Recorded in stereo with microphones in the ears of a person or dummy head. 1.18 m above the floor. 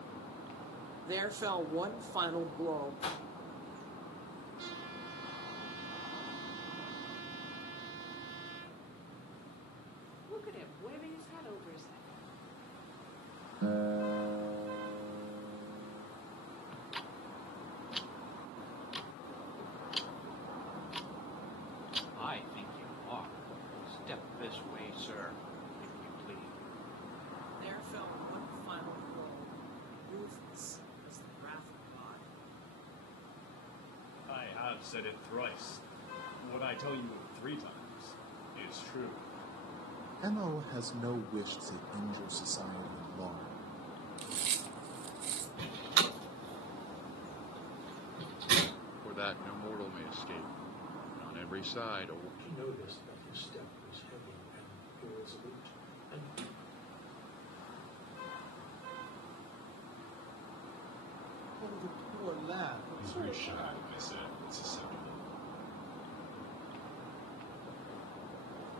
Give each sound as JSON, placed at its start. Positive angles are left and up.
{"t": 1.1, "sound": "a woman speaking", "side_deg": -15, "distance_m": 0.8}
{"t": 3.0, "sound": "a whoosh", "side_deg": 35, "distance_m": 2.5}
{"t": 4.6, "sound": "a trumpet", "side_deg": -70, "distance_m": 3.0}
{"t": 10.3, "sound": "a woman speaking", "side_deg": 5, "distance_m": 2.5}
{"t": 13.6, "sound": "a guitar", "side_deg": -70, "distance_m": 3.0}
{"t": 16.7, "sound": "ticking", "side_deg": 0, "distance_m": 0.5}
{"t": 22.1, "sound": "a man speaking", "side_deg": 10, "distance_m": 1.4}
{"t": 27.6, "sound": "a woman speaking", "side_deg": -75, "distance_m": 1.6}
{"t": 34.3, "sound": "a man speaking", "side_deg": 65, "distance_m": 0.9}
{"t": 40.2, "sound": "a man speaking", "side_deg": -20, "distance_m": 0.7}
{"t": 44.2, "sound": "chewing", "side_deg": -50, "distance_m": 1.2}
{"t": 45.6, "sound": "a door slam", "side_deg": -65, "distance_m": 4.0}
{"t": 49.0, "sound": "a man speaking", "side_deg": 10, "distance_m": 0.6}
{"t": 52.4, "sound": "a man speaking", "side_deg": 20, "distance_m": 3.0}
{"t": 56.4, "sound": "a sliding door", "side_deg": -50, "distance_m": 1.0}
{"t": 61.6, "sound": "a man speaking", "side_deg": -25, "distance_m": 1.6}
{"t": 63.0, "sound": "a man speaking", "side_deg": -85, "distance_m": 6.0}